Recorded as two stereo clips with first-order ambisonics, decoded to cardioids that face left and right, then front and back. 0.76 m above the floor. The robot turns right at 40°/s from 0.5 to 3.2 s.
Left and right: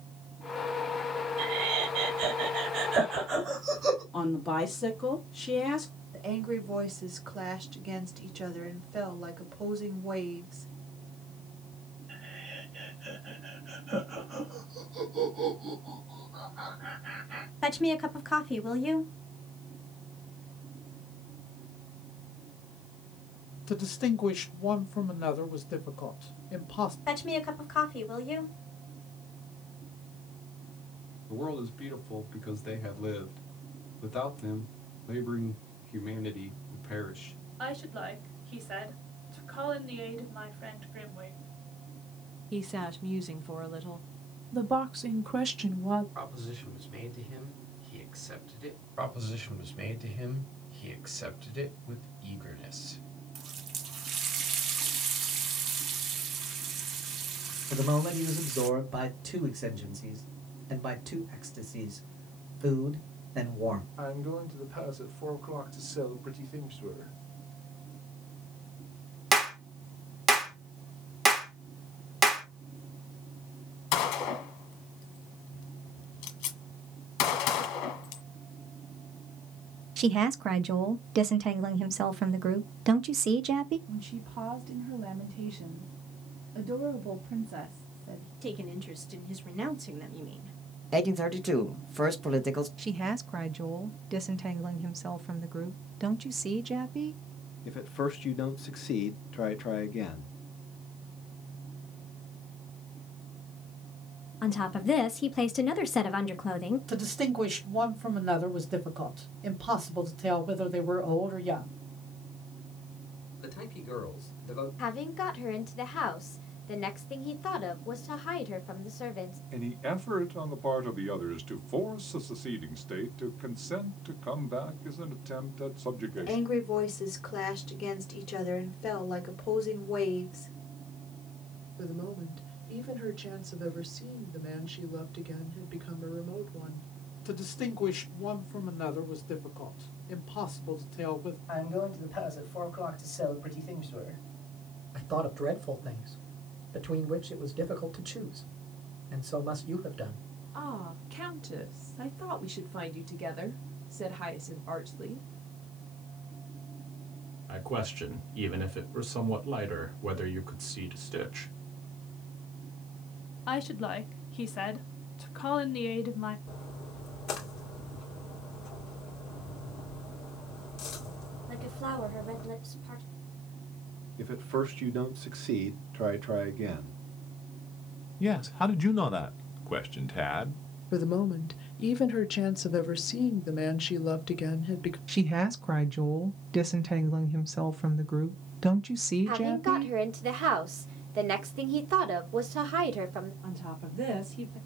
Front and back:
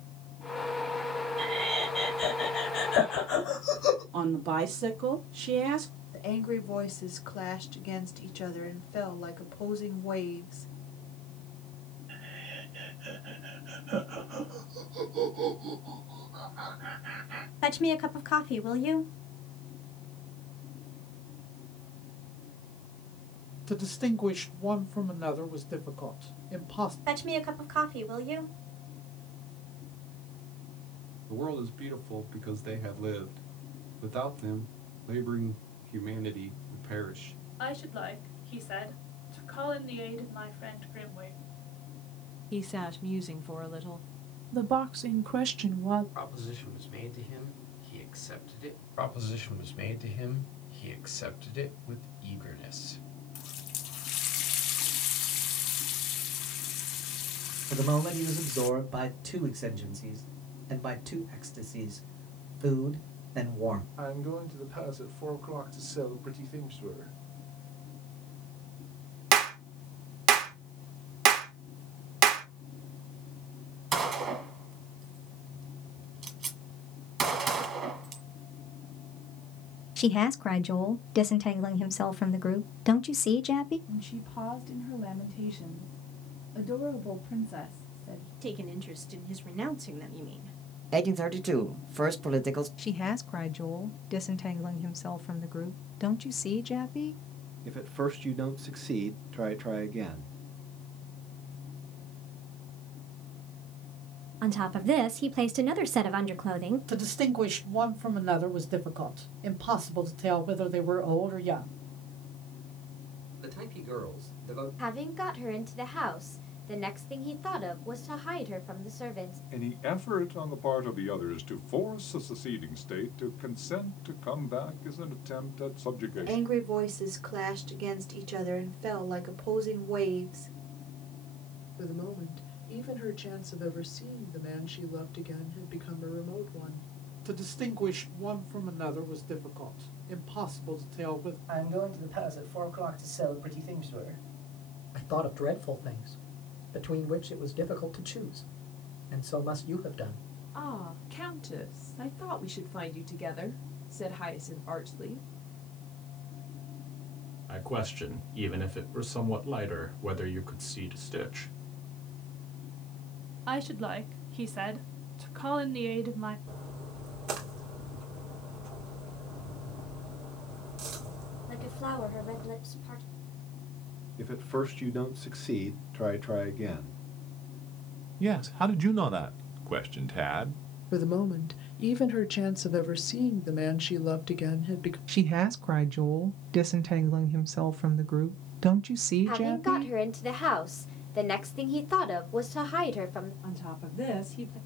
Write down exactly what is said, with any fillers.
On the bicycle? She asked. The angry voices clashed against each other and fell like opposing waves. Fetch me a cup of coffee, will you? To distinguish one from another was difficult. Impossible. Fetch me a cup of coffee, will you? The world is beautiful because they have lived. Without them, laboring humanity would perish. I should like, he said, to call in the aid of my friend Grimwig. He sat musing for a little. The box in question was... Proposition was made to him, he accepted it. Proposition was made to him, he accepted it with eagerness. For the moment he was absorbed by two exigencies, and by two ecstasies, food and warmth. I'm going to the palace at four o'clock to sell pretty things to her. She has, cried Joel, disentangling himself from the group. Don't you see, Jappy? When she paused in her lamentations, adorable princess, said he. Take an interest in his renouncing them, you mean? eighteen thirty-two, first political... She has, cried Joel, disentangling himself from the group. Don't you see, Jappy? If at first you don't succeed, try, try again. On top of this, he placed another set of underclothing. To distinguish one from another was difficult. Impossible to tell whether they were old or young. The Typee girls devote... Having got her into the house, the next thing he thought of was to hide her from the servants. Any effort on the part of the others to force a seceding state to consent to come back is an attempt at subjugation. Angry voices clashed against each other and fell like opposing waves. For the moment, even her chance of ever seeing the man she loved again had become a remote one. To distinguish one from another was difficult. Impossible to tell with... I'm going to the palace at four o'clock to sell pretty things to her. I thought of dreadful things, between which it was difficult to choose. And so must you have done. Ah, Countess, I thought we should find you together, said Hyacinth archly. I question, even if it were somewhat lighter, whether you could see to stitch. I should like, he said, to call in the aid of my... Like a flower, her red lips parted. If at first you don't succeed, try, try again. Yes, how did you know that? Questioned Tad. For the moment, even her chance of ever seeing the man she loved again had become... She has, cried Joel, disentangling himself from the group. Don't you see, Jappy? Having got her into the house, the next thing he thought of was to hide her from... On top of this, he...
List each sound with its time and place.
1.4 s laughter: 110° right, 3.5 m; by 4.0 s 40° right, 3.5 m
4.1 s a woman speaking: 165° left, 1.6 m
6.1 s a woman speaking: 25° right, 2 m
12.1 s laughter: 150° right, 1.1 m
17.6 s a woman speaking: 10° left, 1.2 m
23.7 s a man speaking: 75° left, 1.0 m
27.1 s a woman speaking: 165° left, 3 m
31.3 s a man speaking: 175° left, 1.7 m
37.6 s a woman speaking: 35° right, 3.5 m
42.5 s a woman speaking: 85° right, 0.7 m
44.5 s a woman speaking: 150° right, 1.0 m
46.1 s a man speaking: 30° right, 3 m
49.0 s a man speaking: 25° right, 2 m
53.4 s a running tap: 40° right, 0.6 m
57.7 s a man speaking: 130° right, 1.5 m
64.0 s a man speaking: 130° right, 1.4 m
69.3 s a clap: 160° right, 1.3 m
73.9 s a gunshot: 115° left, 1.6 m
80.0 s a woman speaking: 50° right, 0.7 m
83.9 s a woman speaking: 65° right, 1.5 m
88.4 s a woman speaking: 135° right, 1.1 m
90.9 s a man speaking: 135° right, 0.7 m
92.8 s a woman speaking: 45° right, 0.5 m
97.7 s a man speaking: 125° left, 0.8 m
104.4 s a woman speaking: 160° left, 0.9 m
106.9 s a man speaking: 155° right, 1.4 m
113.4 s a man speaking: 140° left, 2.5 m
114.8 s a woman speaking: 80° left, 1.0 m
119.5 s a man speaking: 30° right, 1.1 m
126.2 s a woman speaking: 145° left, 2.0 m
131.8 s a woman speaking: 45° right, 3 m
137.2 s a man speaking: 135° left, 1.6 m
141.5 s a man speaking: 165° left, 3 m
144.9 s a man speaking: 25° right, 3.5 m
150.5 s a woman speaking: 70° right, 1.0 m
157.5 s a man speaking: 90° right, 1.5 m
163.5 s a woman speaking: 125° left, 0.9 m
166.5 s a splash: 145° left, 1.9 m
171.5 s a woman speaking: 45° right, 2.5 m
174.2 s a man speaking: 85° right, 1.2 m
178.2 s a man speaking: 170° left, 0.6 m
180.9 s a woman speaking: 40° left, 0.7 m
185.1 s a woman speaking: 155° right, 0.6 m
189.3 s a woman speaking: 70° right, 1.6 m
193.4 s a woman speaking: 60° right, 3 m